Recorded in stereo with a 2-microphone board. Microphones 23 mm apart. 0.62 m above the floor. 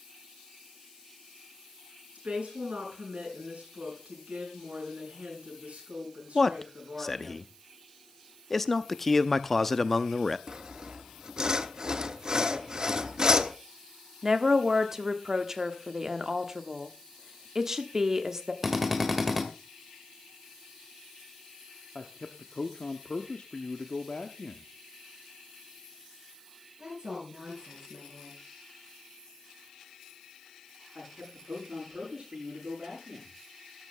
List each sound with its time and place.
2.1 s a woman speaking: 85° right, 7.5 m
6.3 s a man speaking: 10° left (ahead or behind), 0.7 m
10.5 s sawing: 35° right (ahead or behind), 0.7 m
14.2 s a woman speaking: 25° right (ahead or behind), 1.3 m
18.6 s a drill: 5° right (ahead or behind), 1.7 m
21.9 s a man speaking: 45° left (ahead or behind), 0.9 m
26.8 s a woman speaking: 30° right (ahead or behind), 7 m
30.9 s a man speaking: 75° right (ahead or behind), 8.5 m